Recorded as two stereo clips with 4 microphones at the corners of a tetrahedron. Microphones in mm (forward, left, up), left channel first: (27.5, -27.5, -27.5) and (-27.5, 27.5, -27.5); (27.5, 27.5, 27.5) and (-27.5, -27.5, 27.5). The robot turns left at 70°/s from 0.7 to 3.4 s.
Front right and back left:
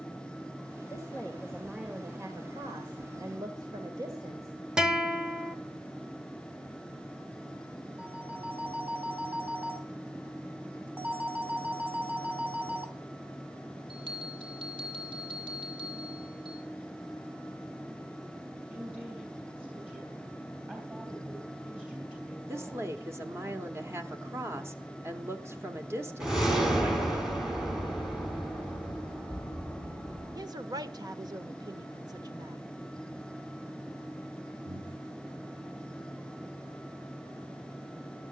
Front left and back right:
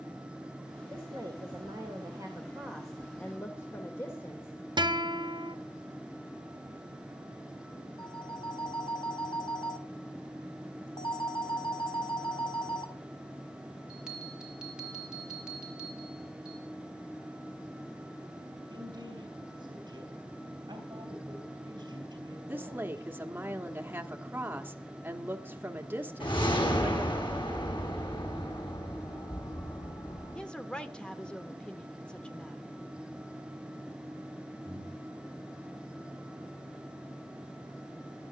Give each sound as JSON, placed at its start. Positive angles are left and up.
{"t": 0.9, "sound": "a woman speaking", "azimuth_deg": -85, "distance_m": 1.8}
{"t": 4.8, "sound": "a guitar", "azimuth_deg": -145, "distance_m": 0.9}
{"t": 8.0, "sound": "a phone ringing", "azimuth_deg": 65, "distance_m": 2.5}
{"t": 13.9, "sound": "a bell", "azimuth_deg": 145, "distance_m": 5.0}
{"t": 18.7, "sound": "a woman speaking", "azimuth_deg": -160, "distance_m": 3.0}
{"t": 22.5, "sound": "a woman speaking", "azimuth_deg": 170, "distance_m": 1.4}
{"t": 26.2, "sound": "a whoosh", "azimuth_deg": 50, "distance_m": 4.0}
{"t": 30.4, "sound": "a woman speaking", "azimuth_deg": 120, "distance_m": 1.1}
{"t": 34.6, "sound": "breathing", "azimuth_deg": 145, "distance_m": 4.0}